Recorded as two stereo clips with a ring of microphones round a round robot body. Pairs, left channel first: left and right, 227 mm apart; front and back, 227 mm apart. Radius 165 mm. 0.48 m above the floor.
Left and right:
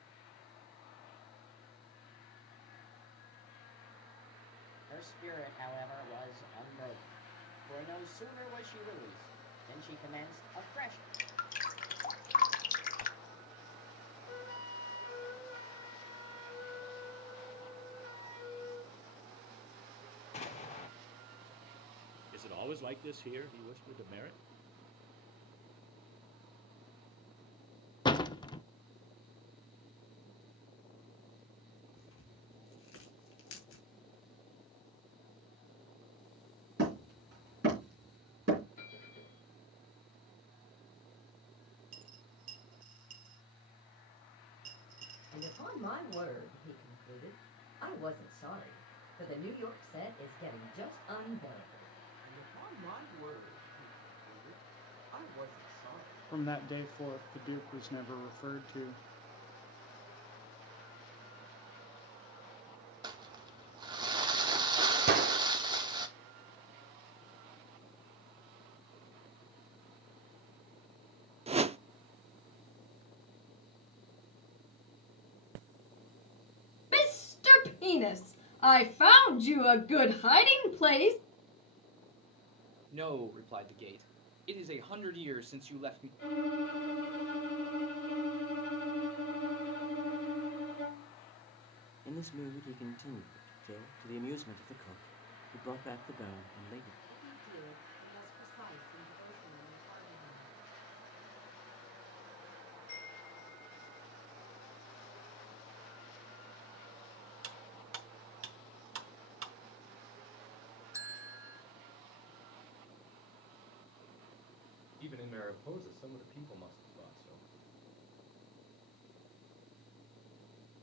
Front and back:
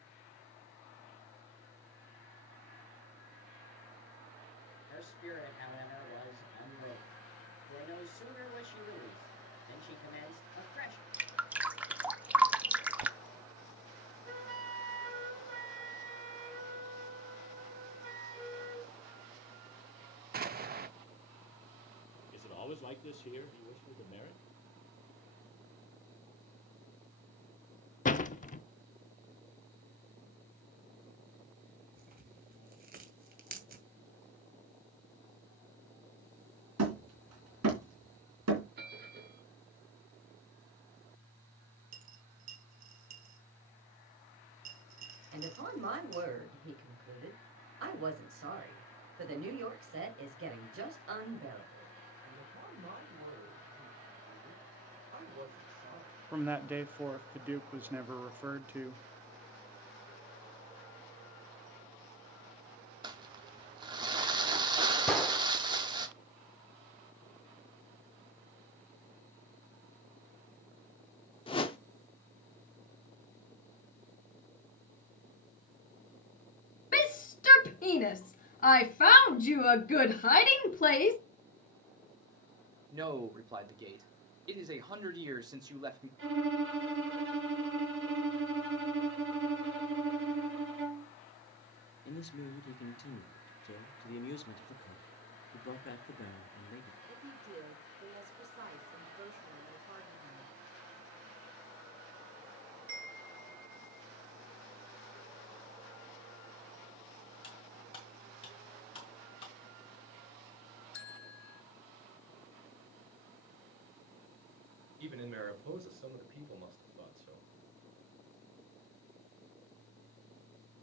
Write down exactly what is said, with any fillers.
Her spirit, however, was unmoved, for no sooner was she released than she commenced afresh. Is it always like this here? He whispered to Merritt. And upon my word, he concluded, I wasn't sorry, for the New York set is getting just unbearable. And upon my word, he concluded, I wasn't sorry. From that day forth, the Duke was never referred to. Penis, I found you a good hiding place. No, replied the gate. It is a hundred years since you left me. In this mood he continued, till, to the amusement of the cook, he brought back the barrel and laid it. If he did, be as precise and devotional in your pardon him. Even in Mariposa, some of the people must have thought so.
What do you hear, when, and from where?
4.9 s a man speaking: 15° left, 1.7 m
11.1 s dripping: 100° left, 0.7 m
14.2 s a flute: 150° left, 3.5 m
20.3 s an explosion: 145° left, 0.7 m
22.3 s a man speaking: 55° right, 1.0 m
28.1 s a door slam: 30° left, 0.7 m
32.0 s tearing paper: 130° left, 2.5 m
36.8 s hammering: 150° right, 3.5 m
38.8 s a bell: 145° left, 1.6 m
41.9 s a dropped coin: 140° right, 2 m
45.3 s a woman speaking: 165° left, 2.5 m
52.2 s a woman speaking: 125° right, 3 m
56.3 s a man speaking: 115° left, 0.8 m
63.0 s crumpling: 135° right, 1.0 m
65.1 s a gunshot: 85° right, 1.1 m
71.5 s a whoosh: 50° right, 0.7 m
76.9 s a shout: 35° left, 0.9 m
82.9 s a man speaking: 125° right, 1.2 m
86.2 s a violin: 150° left, 4.5 m
92.0 s a man speaking: 15° left, 1.1 m
97.1 s a woman speaking: 135° left, 4.5 m
102.9 s a chime: 160° left, 5.5 m
107.4 s cutlery clinking: 70° right, 1.4 m
110.9 s a bell: 15° right, 1.3 m
115.0 s a man speaking: 175° left, 2.5 m